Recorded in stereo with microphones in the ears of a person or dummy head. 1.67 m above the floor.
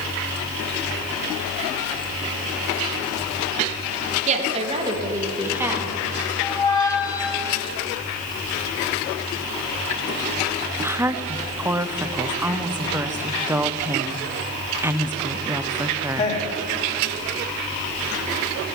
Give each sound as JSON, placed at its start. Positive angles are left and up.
{"t": 4.3, "sound": "a woman speaking", "side_deg": -40, "distance_m": 1.9}
{"t": 6.4, "sound": "a squeak", "side_deg": 20, "distance_m": 1.3}
{"t": 10.8, "sound": "a woman speaking", "side_deg": -10, "distance_m": 0.6}
{"t": 16.1, "sound": "a man speaking", "side_deg": 30, "distance_m": 2.5}